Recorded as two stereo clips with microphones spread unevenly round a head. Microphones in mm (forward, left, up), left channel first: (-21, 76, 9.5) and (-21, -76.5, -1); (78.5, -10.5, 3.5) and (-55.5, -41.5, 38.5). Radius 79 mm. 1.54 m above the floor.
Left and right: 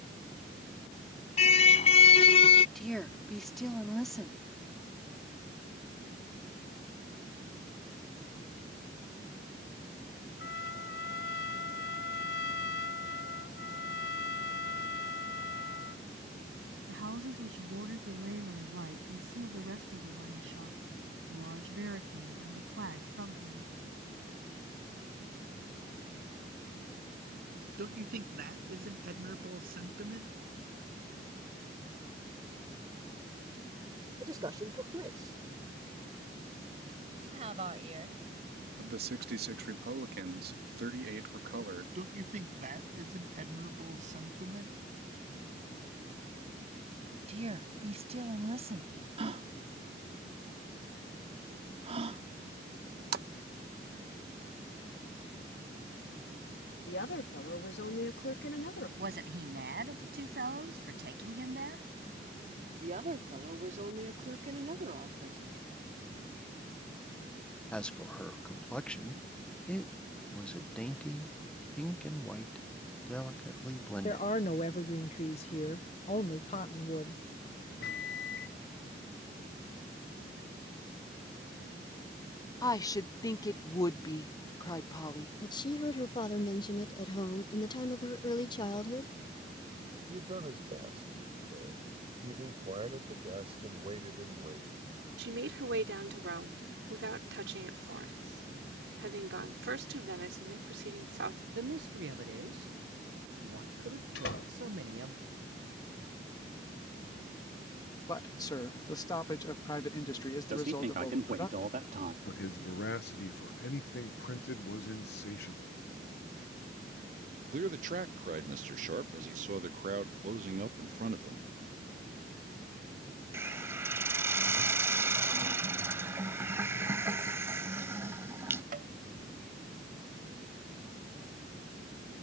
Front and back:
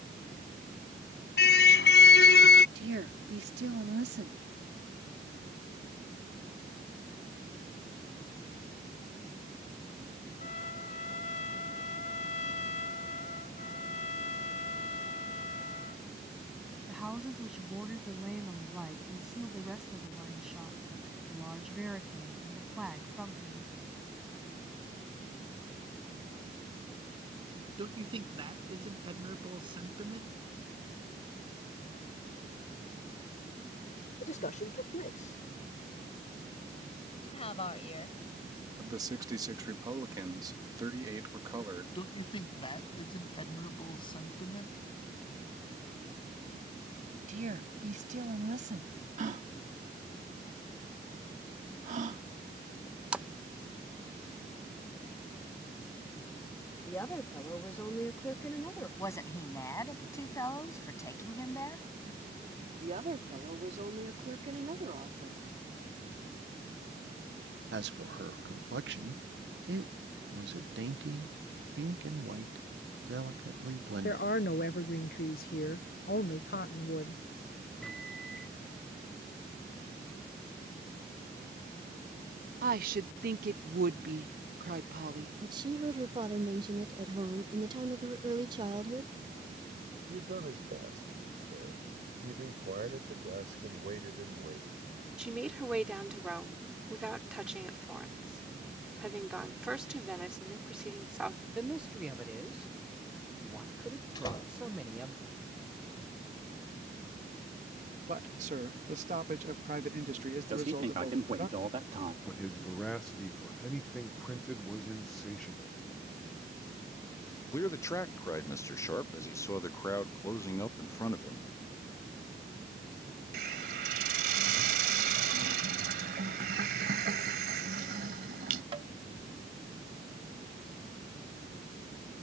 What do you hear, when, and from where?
1.4 s a car horn: 40° left; by 2.6 s 35° left
2.8 s a woman speaking: straight behind
10.4 s a trumpet: 60° left
16.9 s a woman speaking: 80° right
27.8 s a man speaking: 115° right
34.2 s a man speaking: 20° right
37.2 s a woman speaking: 35° right
38.8 s a man speaking: 105° right
42.0 s a man speaking: 40° right
47.3 s a woman speaking: 140° right
49.2 s a gasp: 140° right
53.1 s a splash: 95° right
56.9 s a woman speaking: 95° left
59.0 s a woman speaking: 55° right
62.8 s a woman speaking: 130° right
67.7 s a man speaking: 175° left
74.0 s a woman speaking: 35° left
77.8 s a microwave: 105° left
82.6 s a woman speaking: 160° left
85.4 s a woman speaking: 145° left
90.1 s a man speaking: 140° right
95.2 s a woman speaking: 85° right
101.5 s a man speaking: 80° right
104.2 s a door slam: 80° left
108.1 s a man speaking: 155° left
110.5 s a man speaking: 125° right
112.2 s a man speaking: 100° left
117.5 s a man speaking: 50° right
123.3 s a hiss: 165° right
128.7 s tapping: 120° right